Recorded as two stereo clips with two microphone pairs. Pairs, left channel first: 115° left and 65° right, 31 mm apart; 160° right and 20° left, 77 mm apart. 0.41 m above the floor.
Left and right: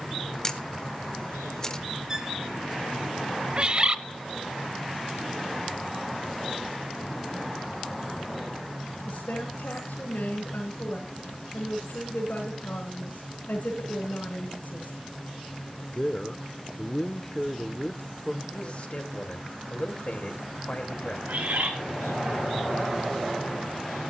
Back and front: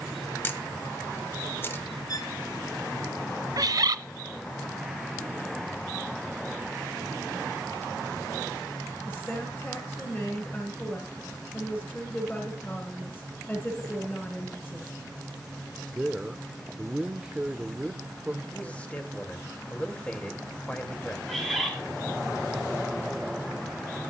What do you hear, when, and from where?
0.4 s a camera shutter: 170° left, 0.9 m
2.1 s a violin: 130° right, 0.9 m
3.6 s a bird: 10° right, 0.6 m
9.1 s a woman speaking: 135° left, 8.5 m
15.9 s a man speaking: 75° left, 0.7 m
18.5 s a man speaking: 135° left, 1.7 m
21.3 s a bird: 75° right, 7.5 m